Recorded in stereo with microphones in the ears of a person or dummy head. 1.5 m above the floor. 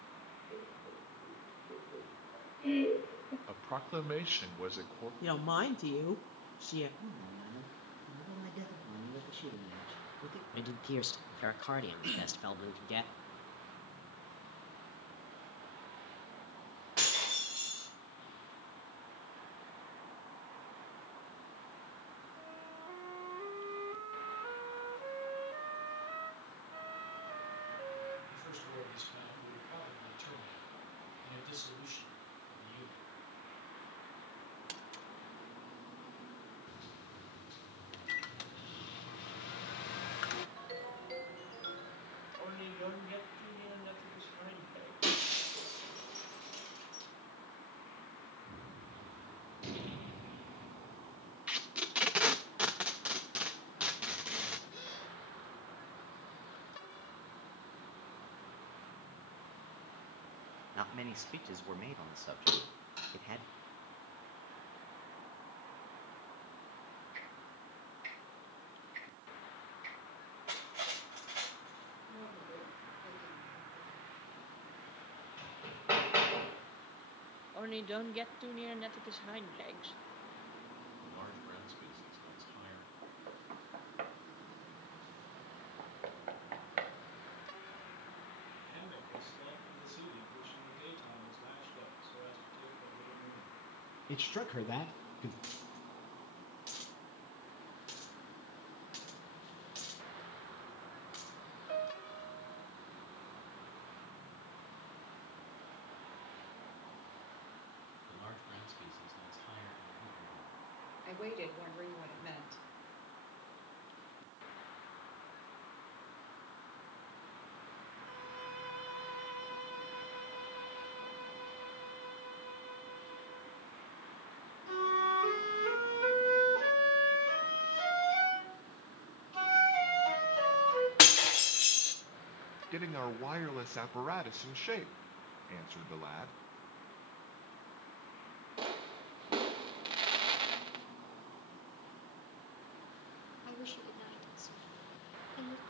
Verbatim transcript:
A proclamation was a court. You don't mind, do you? She. Oh, no, no, no, I disappoint you at the shooting match. With the Agent Pierce, pericardium, the best Feldman could get. First order of this battle would probably terminate in a dissolution of the Union. Only don't get too near enough to the spine plate. Not many speeches were made on the subject. It had Only don't get too near Naticus' hind legs. The large brown species hunts higher. Hammock was slung from the ceiling, which in the daytime was lashed up so as to take but little room. It struck her that... The large brown species hunts higher in the open ground. I waited, wondering what it meant. Getting our wireless apparatus in shape, answered the lad. I wish you good night, sir. And look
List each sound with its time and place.
0.5 s laughter: 25° right (ahead or behind), 3 m; by 3.4 s 10° left (ahead or behind), 1.5 m
3.5 s a man speaking: 5° right (ahead or behind), 0.8 m
5.2 s a woman speaking: 75° left (ahead or behind), 0.6 m
7.0 s a man speaking: 55° right (ahead or behind), 1.4 m
10.5 s a man speaking: 90° left, 0.7 m
12.0 s throat clearing: 70° right (ahead or behind), 1.9 m
17.0 s breaking glass: 55° right (ahead or behind), 3 m
22.4 s a flute: 25° right (ahead or behind), 0.7 m
28.3 s a man speaking: 60° right (ahead or behind), 5.5 m
34.7 s crumpling: 45° right (ahead or behind), 0.7 m
36.7 s a microwave: 60° left (ahead or behind), 0.5 m
40.6 s a ringtone: 50° right (ahead or behind), 3 m
42.4 s a woman speaking: 40° right (ahead or behind), 4 m
45.0 s breaking glass: 45° right (ahead or behind), 6.5 m
48.5 s a gunshot: 50° right (ahead or behind), 2 m
51.5 s tape being pulled: centre (ahead or behind), 0.6 m
54.7 s a gasp: 55° right (ahead or behind), 7.5 m
60.8 s a man speaking: 40° right (ahead or behind), 0.8 m
62.5 s a thud: 70° right (ahead or behind), 3.5 m
67.1 s ticking: 60° right (ahead or behind), 2.5 m
70.5 s cutlery clinking: 45° right (ahead or behind), 3.5 m
72.1 s a woman speaking: 30° right (ahead or behind), 4 m
75.4 s hammering: 15° right (ahead or behind), 2 m
77.5 s a woman speaking: 5° right (ahead or behind), 0.6 m
81.0 s a man speaking: 85° right, 3 m
83.0 s knocking: 45° right (ahead or behind), 0.6 m
88.6 s a man speaking: 85° right, 5.5 m
94.1 s a man speaking: 25° left (ahead or behind), 0.5 m
95.4 s a dropped coin: 70° right (ahead or behind), 2.5 m
101.7 s a piano: 50° right (ahead or behind), 0.6 m
108.1 s a man speaking: 75° right (ahead or behind), 8 m
111.0 s a woman speaking: 15° right (ahead or behind), 3.5 m
118.0 s a violin: 65° right (ahead or behind), 2.5 m
124.7 s a flute: 35° right (ahead or behind), 3 m
131.0 s breaking glass: 40° left (ahead or behind), 1.1 m
132.7 s a man speaking: 5° right (ahead or behind), 0.5 m
138.6 s a pop: 30° right (ahead or behind), 0.6 m
143.4 s a woman speaking: 70° left (ahead or behind), 1.5 m